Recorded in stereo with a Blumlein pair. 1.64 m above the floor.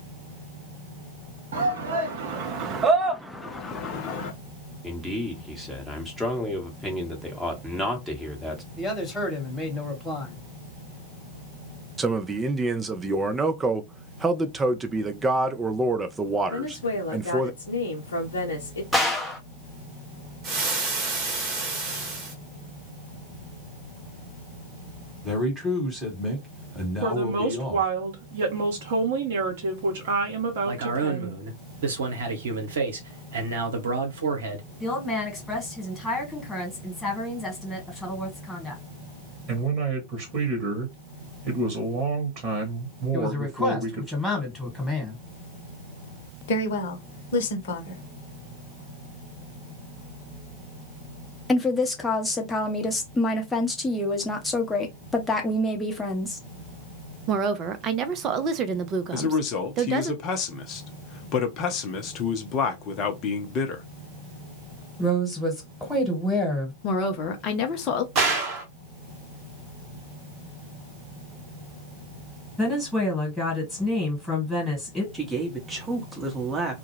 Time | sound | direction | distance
1.5 | a shout | 65° right | 1.1 m
4.8 | a man speaking | straight ahead | 1.0 m
8.8 | a man speaking | 15° left | 1.2 m
12.0 | a man speaking | 15° right | 0.5 m
16.5 | a woman speaking | 65° left | 0.8 m
18.9 | a gunshot | straight ahead | 0.8 m
20.4 | frying | 30° right | 1.0 m
25.2 | a man speaking | 5° right | 1.4 m
27.0 | a woman speaking | 55° right | 0.8 m
30.6 | a man speaking | 60° right | 1.0 m
34.8 | a woman speaking | 5° left | 1.6 m
39.5 | a man speaking | 30° right | 1.1 m
43.1 | a man speaking | 5° left | 1.5 m
46.5 | a woman speaking | 55° left | 0.9 m
51.5 | a woman speaking | 10° left | 0.8 m
57.3 | a woman speaking | 30° right | 0.5 m
59.1 | a man speaking | 35° left | 0.7 m
65.0 | a woman speaking | 5° left | 1.4 m
66.8 | a woman speaking | 35° left | 0.6 m
68.2 | a gunshot | 35° right | 0.9 m
72.6 | a woman speaking | 5° left | 1.6 m
75.1 | a woman speaking | 10° right | 0.9 m